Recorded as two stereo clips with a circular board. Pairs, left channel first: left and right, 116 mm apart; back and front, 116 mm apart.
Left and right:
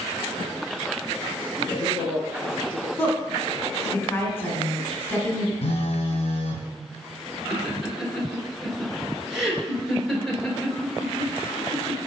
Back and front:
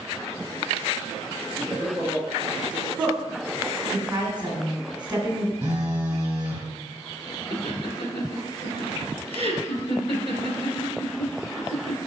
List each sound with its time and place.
1.6 s a woman speaking: 95° left, 1.9 m; by 2.9 s 125° left, 1.8 m
3.0 s a woman speaking: 40° left, 1.4 m
5.6 s a phone buzzing: 75° left, 1.0 m
7.5 s laughter: straight behind, 2 m